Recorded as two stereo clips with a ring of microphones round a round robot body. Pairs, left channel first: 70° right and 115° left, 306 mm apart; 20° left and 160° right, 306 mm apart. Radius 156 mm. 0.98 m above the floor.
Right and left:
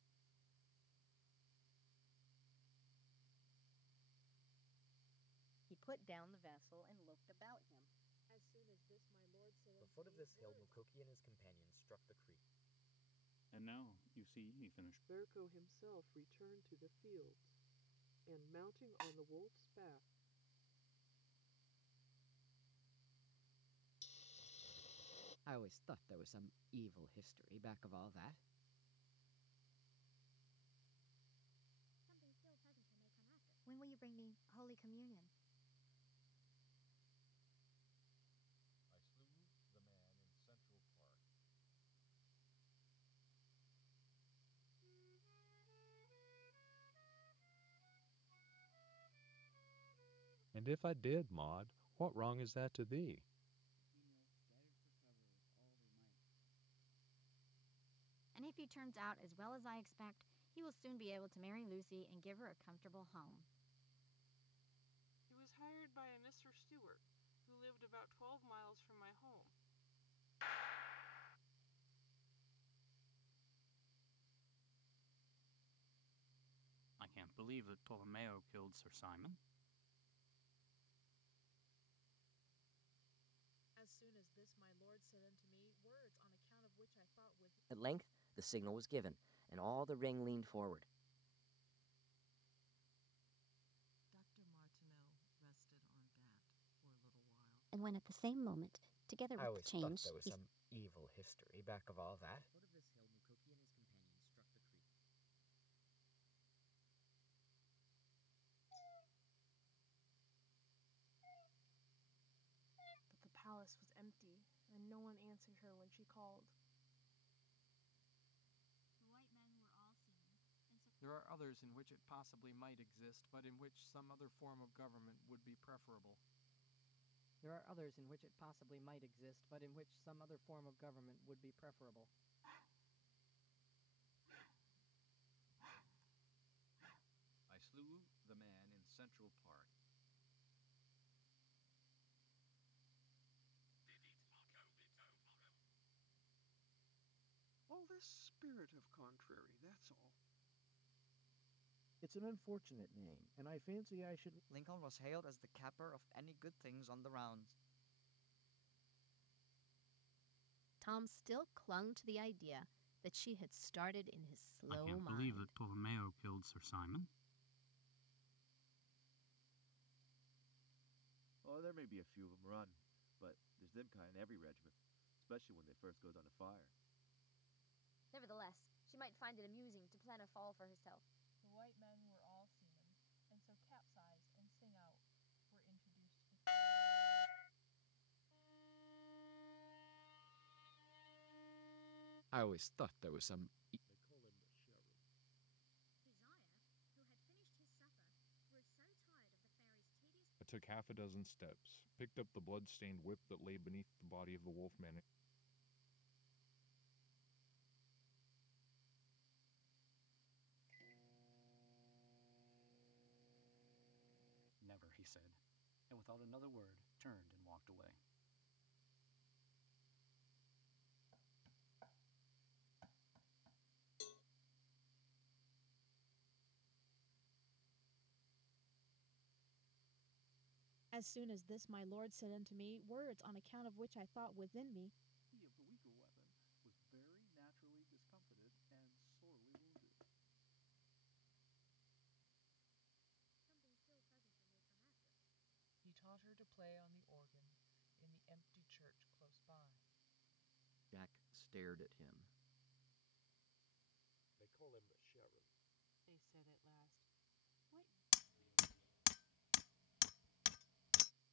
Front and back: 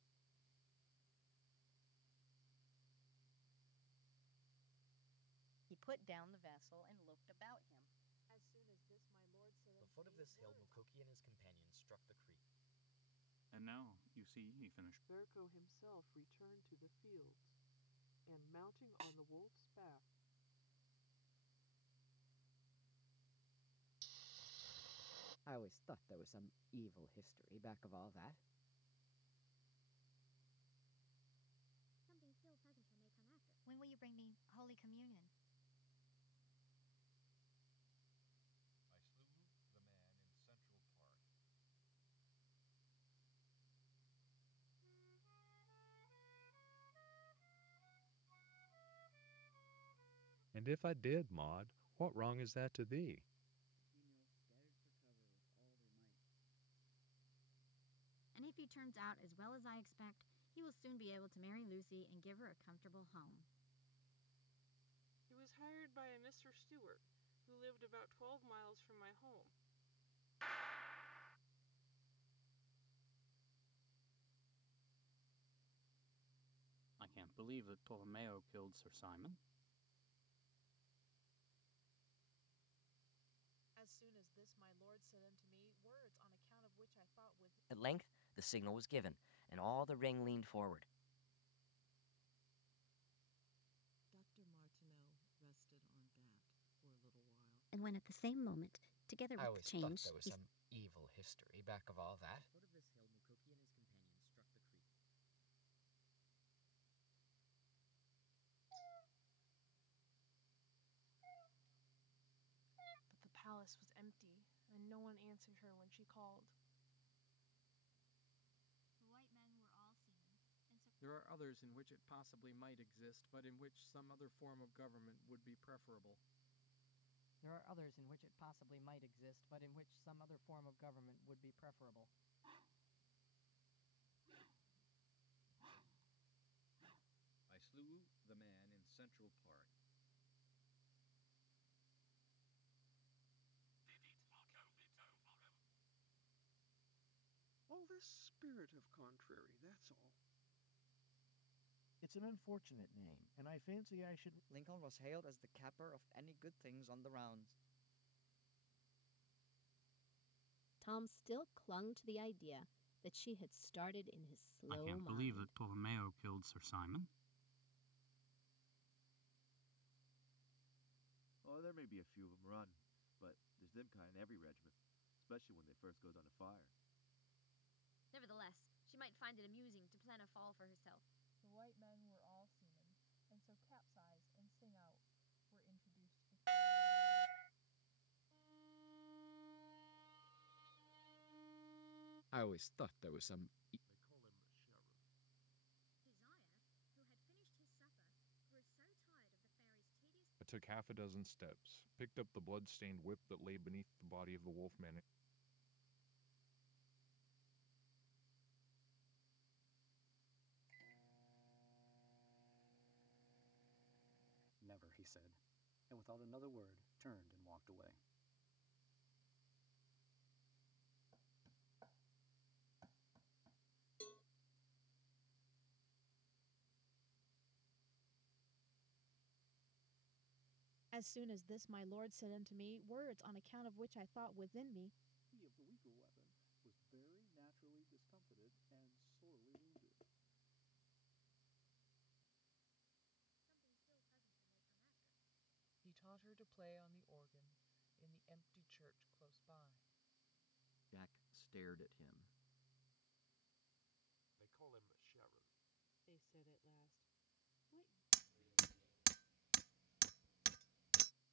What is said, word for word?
He put down the vessel and looked about him. As soon as this my lord said unto me, the foot of this hill Mukoki and his companions struck the creek. And now, you see, he finished. Ferko himself returned to the fields, and mounting on the wolf's back, I always thought there was some evil history back of all that. Something still pleasant may come after. When will you bring me Holy Communion? I slew the man in Central Park. And if I did, Maud, what wrong is that to thee? And if he turns out as well as I expect, he will soon be able to marry Lucy and give her a comfortable home. He was hired by a Mister Stewart, who lived about twelve miles from my home. I can't believe that Ptolomeo killed Sir Simon. As soon as this my lord said unto me words on account of which I thought with... At length the signal was given, and all the ring leaned forward. Doctor Martineau rested on that for a little while. And when at the same moment, together with I always the change... thought there was some evil history back of all that. At the foot of this hill, Mukoki and his companions struck the creek. The palace was empty, and no one answered her when she called. The white men were all seamen. And so there are others in which it possibly might exist, but in which some other form of government would be preferable. There are others in which it possibly might exist, but in which some other form of government would be preferable. I slew the man in Central Park. Oh, this spirit of contrary, that's all. It's an unfortunate name, and I fancy I should... Lincoln was hailed as the capper of any good things on the rounds. Tom still clung to the idea that she had started in his slow mind. I can't believe that Ptolomeo killed Sir Simon. Oh, there may be a few of them run, but there's them kind in every regiment, especially when they first goes on a fire. Nevertheless, she might find it amusing to plan a fall for herself. The white men were all seamen, and so capsize and sing out were introduced to the I always thought there was some... They call him the sheriff. Desire, who had finished his supper, grew so tired of the fairy's tedious... I took half a dozen steps, picked up the blood-stained whip that lay beneath the body of the wolfman. Never, he said, and without another word, turned and walked away. As soon as this my lord said unto me words on account of which I thought within me, he of the weaker weapon was very naturally discomfited and sorely wounded. He taught her to play on the organ in the empty church close by. Jack stared at him. They call him the sheriff. They said at last, what?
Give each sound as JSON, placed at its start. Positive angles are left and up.
{"t": 5.7, "sound": "a woman speaking", "azimuth_deg": -135}
{"t": 8.3, "sound": "a woman speaking", "azimuth_deg": 175}
{"t": 9.8, "sound": "a man speaking", "azimuth_deg": -150}
{"t": 13.5, "sound": "a man speaking", "azimuth_deg": -135}
{"t": 15.1, "sound": "a woman speaking", "azimuth_deg": 55}
{"t": 19.0, "sound": "a snare drum", "azimuth_deg": 130}
{"t": 24.0, "sound": "a hiss", "azimuth_deg": -140}
{"t": 25.5, "sound": "a man speaking", "azimuth_deg": 100}
{"t": 32.1, "sound": "a woman speaking", "azimuth_deg": 110}
{"t": 33.7, "sound": "a woman speaking", "azimuth_deg": 15}
{"t": 38.9, "sound": "a man speaking", "azimuth_deg": -145}
{"t": 44.8, "sound": "a flute", "azimuth_deg": 175}
{"t": 50.5, "sound": "a man speaking", "azimuth_deg": 170}
{"t": 53.8, "sound": "a man speaking", "azimuth_deg": 150}
{"t": 58.4, "sound": "a woman speaking", "azimuth_deg": 25}
{"t": 65.3, "sound": "a woman speaking", "azimuth_deg": -105}
{"t": 70.4, "sound": "a gunshot", "azimuth_deg": -65}
{"t": 77.0, "sound": "a man speaking", "azimuth_deg": 130}
{"t": 83.8, "sound": "a woman speaking", "azimuth_deg": -120}
{"t": 87.7, "sound": "a man speaking", "azimuth_deg": 35}
{"t": 94.1, "sound": "a woman speaking", "azimuth_deg": 130}
{"t": 97.7, "sound": "a woman speaking", "azimuth_deg": 45}
{"t": 99.4, "sound": "a man speaking", "azimuth_deg": -150}
{"t": 102.4, "sound": "a man speaking", "azimuth_deg": 155}
{"t": 108.7, "sound": "a cat meowing", "azimuth_deg": -135}
{"t": 113.1, "sound": "a woman speaking", "azimuth_deg": -165}
{"t": 119.0, "sound": "a woman speaking", "azimuth_deg": -110}
{"t": 121.0, "sound": "a man speaking", "azimuth_deg": -30}
{"t": 127.4, "sound": "a man speaking", "azimuth_deg": 20}
{"t": 132.4, "sound": "a whoosh", "azimuth_deg": 130}
{"t": 137.5, "sound": "a man speaking", "azimuth_deg": 80}
{"t": 143.9, "sound": "whispering", "azimuth_deg": -120}
{"t": 147.7, "sound": "a woman speaking", "azimuth_deg": 150}
{"t": 152.0, "sound": "a man speaking", "azimuth_deg": 30}
{"t": 154.5, "sound": "a man speaking", "azimuth_deg": 140}
{"t": 160.8, "sound": "a woman speaking", "azimuth_deg": 95}
{"t": 164.7, "sound": "a man speaking", "azimuth_deg": -115}
{"t": 171.4, "sound": "a man speaking", "azimuth_deg": 65}
{"t": 178.1, "sound": "a woman speaking", "azimuth_deg": 10}
{"t": 181.4, "sound": "a woman speaking", "azimuth_deg": 125}
{"t": 186.5, "sound": "an alarm", "azimuth_deg": -105}
{"t": 188.3, "sound": "a violin", "azimuth_deg": -80}
{"t": 192.3, "sound": "a man speaking", "azimuth_deg": 70}
{"t": 193.9, "sound": "a man speaking", "azimuth_deg": -135}
{"t": 196.1, "sound": "a man speaking", "azimuth_deg": 155}
{"t": 200.4, "sound": "a man speaking", "azimuth_deg": -115}
{"t": 210.7, "sound": "a microwave", "azimuth_deg": 180}
{"t": 214.6, "sound": "a man speaking", "azimuth_deg": 125}
{"t": 221.1, "sound": "knocking", "azimuth_deg": 125}
{"t": 224.0, "sound": "a cowbell", "azimuth_deg": -60}
{"t": 230.9, "sound": "a woman speaking", "azimuth_deg": 160}
{"t": 235.3, "sound": "a man speaking", "azimuth_deg": 130}
{"t": 239.5, "sound": "knocking", "azimuth_deg": 90}
{"t": 243.5, "sound": "a woman speaking", "azimuth_deg": -165}
{"t": 245.8, "sound": "a woman speaking", "azimuth_deg": 110}
{"t": 250.9, "sound": "a man speaking", "azimuth_deg": 65}
{"t": 254.4, "sound": "a man speaking", "azimuth_deg": -130}
{"t": 256.1, "sound": "a woman speaking", "azimuth_deg": 90}
{"t": 258.1, "sound": "hammering", "azimuth_deg": -95}